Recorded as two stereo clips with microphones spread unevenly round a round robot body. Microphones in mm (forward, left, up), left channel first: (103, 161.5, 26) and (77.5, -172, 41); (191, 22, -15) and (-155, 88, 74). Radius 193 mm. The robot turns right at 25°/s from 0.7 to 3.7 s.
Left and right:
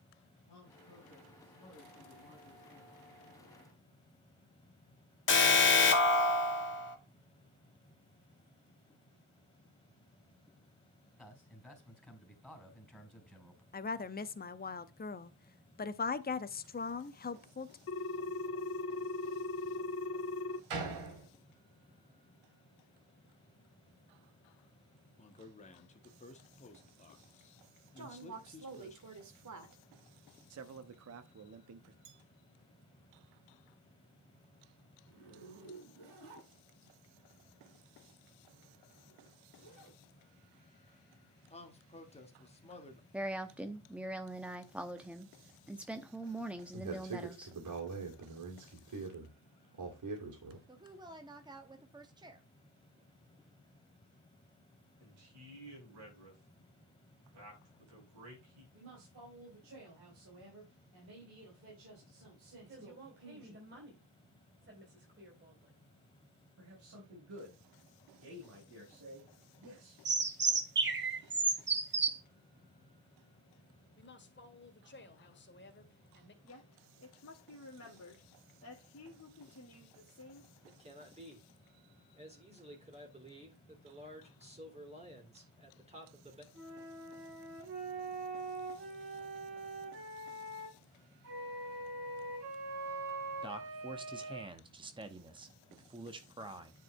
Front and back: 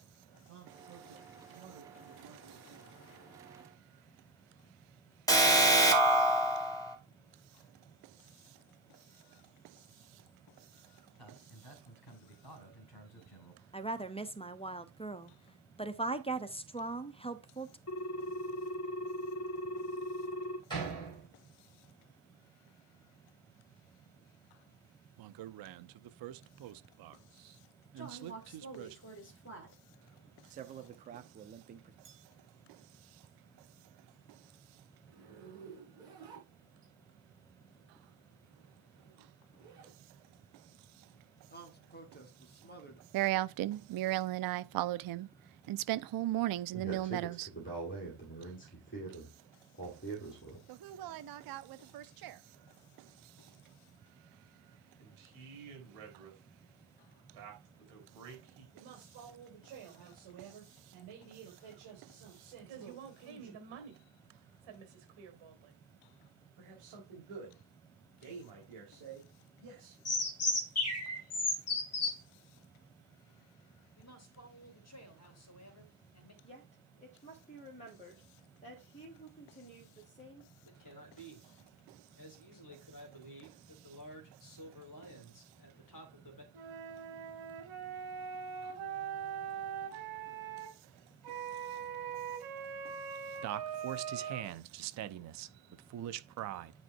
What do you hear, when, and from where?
0.5 s a man speaking: 130° left, 5 m; by 3.0 s 175° right, 5 m
5.3 s an alarm: 50° left, 2 m
11.2 s a man speaking: 5° right, 3.5 m
13.7 s a woman speaking: 40° left, 0.8 m
17.9 s a ringtone: 35° left, 0.6 m
20.7 s a door slam: 85° right, 3 m
25.2 s a man speaking: 150° left, 0.8 m
28.0 s a woman speaking: 60° right, 2.5 m
30.5 s a man speaking: 115° right, 0.8 m
32.0 s a bell: 115° right, 1.9 m
35.1 s a zipper: 110° right, 4.5 m
41.5 s a man speaking: 20° left, 1.5 m
43.1 s a woman speaking: straight behind, 0.6 m
46.7 s a man speaking: 70° right, 2.5 m
50.7 s a woman speaking: 170° right, 0.9 m
55.0 s a man speaking: 145° right, 6 m
58.7 s a woman speaking: 150° right, 4 m
62.6 s a woman speaking: 160° right, 3.5 m
66.6 s a man speaking: 150° right, 3.5 m
70.0 s a bird: 40° right, 1.7 m
74.0 s a woman speaking: 30° left, 2 m
76.4 s a woman speaking: 45° left, 1.9 m
80.7 s a man speaking: 25° right, 2.5 m
86.5 s a flute: 155° right, 3 m
93.4 s a man speaking: 165° right, 0.8 m